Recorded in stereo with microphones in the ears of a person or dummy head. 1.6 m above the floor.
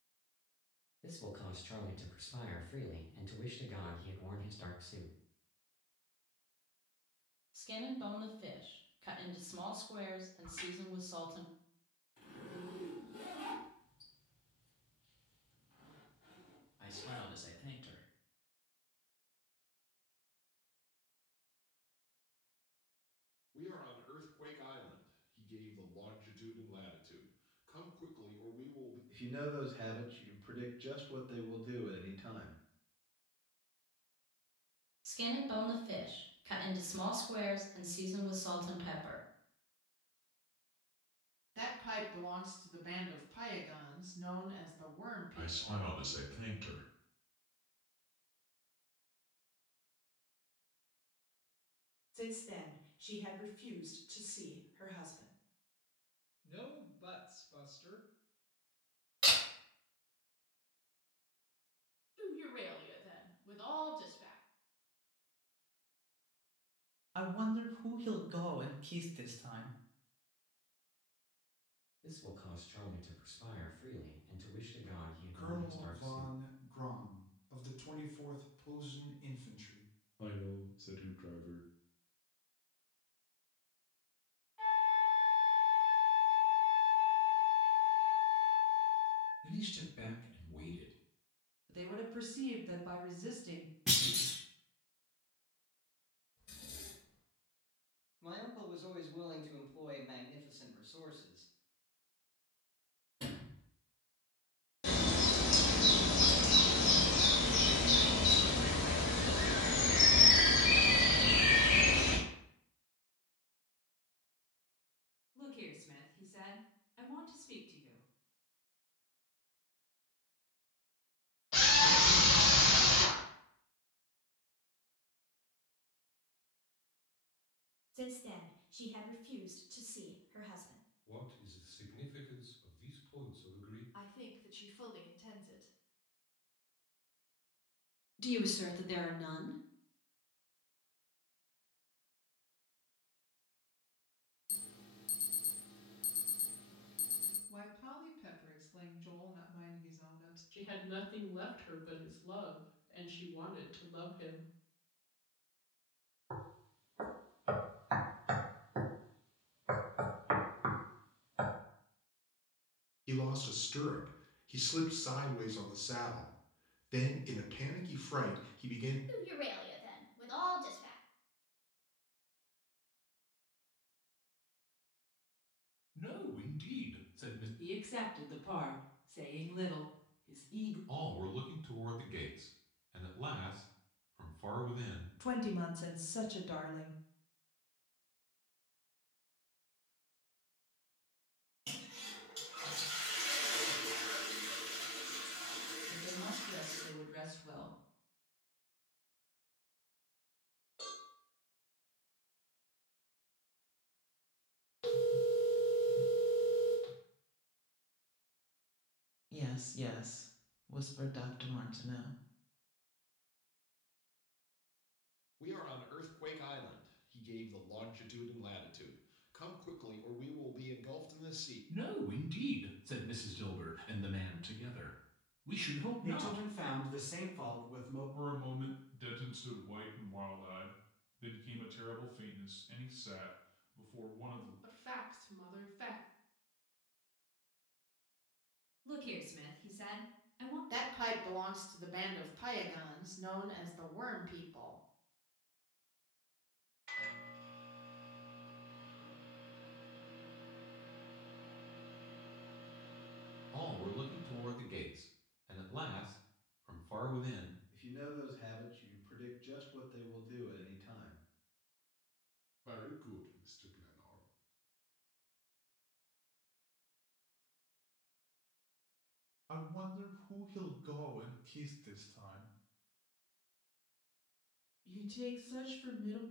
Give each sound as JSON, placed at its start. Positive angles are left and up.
{"t": 1.0, "sound": "a man speaking", "side_deg": 20, "distance_m": 0.6}
{"t": 7.5, "sound": "a woman speaking", "side_deg": -20, "distance_m": 0.7}
{"t": 10.4, "sound": "a crack", "side_deg": -10, "distance_m": 1.6}
{"t": 12.2, "sound": "a zipper", "side_deg": 40, "distance_m": 1.7}
{"t": 16.8, "sound": "a man speaking", "side_deg": 25, "distance_m": 0.8}
{"t": 23.5, "sound": "a man speaking", "side_deg": 55, "distance_m": 1.2}
{"t": 29.1, "sound": "a man speaking", "side_deg": -30, "distance_m": 0.8}
{"t": 35.0, "sound": "a woman speaking", "side_deg": -85, "distance_m": 1.0}
{"t": 41.5, "sound": "a woman speaking", "side_deg": -70, "distance_m": 1.3}
{"t": 45.4, "sound": "a man speaking", "side_deg": -85, "distance_m": 0.9}
{"t": 52.1, "sound": "a woman speaking", "side_deg": 20, "distance_m": 1.2}
{"t": 56.4, "sound": "a woman speaking", "side_deg": 70, "distance_m": 1.4}
{"t": 59.2, "sound": "a camera shutter", "side_deg": -30, "distance_m": 0.8}
{"t": 62.2, "sound": "a woman speaking", "side_deg": 85, "distance_m": 1.4}
{"t": 67.2, "sound": "a man speaking", "side_deg": -40, "distance_m": 0.6}
{"t": 72.0, "sound": "a man speaking", "side_deg": 40, "distance_m": 1.2}
{"t": 75.3, "sound": "a man speaking", "side_deg": 70, "distance_m": 0.9}
{"t": 80.2, "sound": "a man speaking", "side_deg": 20, "distance_m": 0.5}
{"t": 84.6, "sound": "a flute", "side_deg": 5, "distance_m": 0.9}
{"t": 89.4, "sound": "a man speaking", "side_deg": 80, "distance_m": 1.2}
{"t": 91.7, "sound": "a woman speaking", "side_deg": -80, "distance_m": 0.7}
{"t": 93.9, "sound": "a clunk", "side_deg": 0, "distance_m": 0.6}
{"t": 96.4, "sound": "a zipper", "side_deg": 55, "distance_m": 0.7}
{"t": 98.2, "sound": "a man speaking", "side_deg": 20, "distance_m": 1.5}
{"t": 103.2, "sound": "a sliding door", "side_deg": -20, "distance_m": 1.0}
{"t": 104.8, "sound": "a bird", "side_deg": 65, "distance_m": 0.9}
{"t": 115.3, "sound": "a woman speaking", "side_deg": 20, "distance_m": 1.0}
{"t": 121.5, "sound": "a scream", "side_deg": 65, "distance_m": 1.0}
{"t": 127.9, "sound": "a woman speaking", "side_deg": -65, "distance_m": 0.8}
{"t": 131.1, "sound": "a man speaking", "side_deg": 70, "distance_m": 1.2}
{"t": 133.9, "sound": "a woman speaking", "side_deg": 70, "distance_m": 1.0}
{"t": 138.2, "sound": "a woman speaking", "side_deg": 60, "distance_m": 0.6}
{"t": 144.5, "sound": "an alarm", "side_deg": 25, "distance_m": 0.5}
{"t": 147.5, "sound": "a woman speaking", "side_deg": 70, "distance_m": 1.5}
{"t": 150.5, "sound": "a woman speaking", "side_deg": 65, "distance_m": 1.2}
{"t": 156.3, "sound": "knocking", "side_deg": -35, "distance_m": 0.5}
{"t": 163.1, "sound": "a man speaking", "side_deg": 5, "distance_m": 0.6}
{"t": 169.1, "sound": "a woman speaking", "side_deg": 80, "distance_m": 1.0}
{"t": 175.9, "sound": "a man speaking", "side_deg": 80, "distance_m": 1.0}
{"t": 177.6, "sound": "a woman speaking", "side_deg": 55, "distance_m": 1.2}
{"t": 180.9, "sound": "a man speaking", "side_deg": -35, "distance_m": 0.6}
{"t": 185.2, "sound": "a woman speaking", "side_deg": 60, "distance_m": 0.5}
{"t": 191.7, "sound": "a toilet flushing", "side_deg": -25, "distance_m": 0.5}
{"t": 195.9, "sound": "a woman speaking", "side_deg": 80, "distance_m": 1.2}
{"t": 200.8, "sound": "a cowbell", "side_deg": 0, "distance_m": 1.2}
{"t": 204.8, "sound": "a phone ringing", "side_deg": 25, "distance_m": 0.5}
{"t": 209.3, "sound": "a woman speaking", "side_deg": 15, "distance_m": 0.5}
{"t": 215.4, "sound": "a man speaking", "side_deg": 65, "distance_m": 0.6}
{"t": 221.7, "sound": "a man speaking", "side_deg": -50, "distance_m": 1.0}
{"t": 226.0, "sound": "a man speaking", "side_deg": 15, "distance_m": 1.3}
{"t": 228.1, "sound": "a man speaking", "side_deg": -25, "distance_m": 0.9}
{"t": 234.6, "sound": "a woman speaking", "side_deg": -80, "distance_m": 0.9}
{"t": 238.8, "sound": "a woman speaking", "side_deg": -75, "distance_m": 1.1}
{"t": 240.7, "sound": "a woman speaking", "side_deg": -25, "distance_m": 0.7}
{"t": 246.9, "sound": "a microwave", "side_deg": -60, "distance_m": 0.7}
{"t": 253.5, "sound": "a man speaking", "side_deg": -15, "distance_m": 0.8}
{"t": 257.7, "sound": "a man speaking", "side_deg": 40, "distance_m": 1.3}
{"t": 262.6, "sound": "a man speaking", "side_deg": -20, "distance_m": 1.2}
{"t": 269.5, "sound": "a man speaking", "side_deg": -55, "distance_m": 0.5}
{"t": 274.9, "sound": "a woman speaking", "side_deg": 30, "distance_m": 1.3}